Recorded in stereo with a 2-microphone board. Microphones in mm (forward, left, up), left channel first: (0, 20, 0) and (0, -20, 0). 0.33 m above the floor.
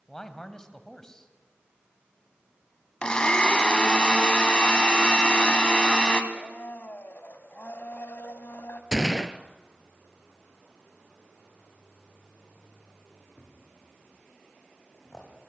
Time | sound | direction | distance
0.1 | a man speaking | 15° left (ahead or behind) | 2 m
3.0 | a blender | 25° left (ahead or behind) | 1.8 m
6.3 | a blender | 55° left (ahead or behind) | 1.6 m
8.9 | a gunshot | 15° right (ahead or behind) | 0.9 m
13.4 | a thud | 10° left (ahead or behind) | 8.5 m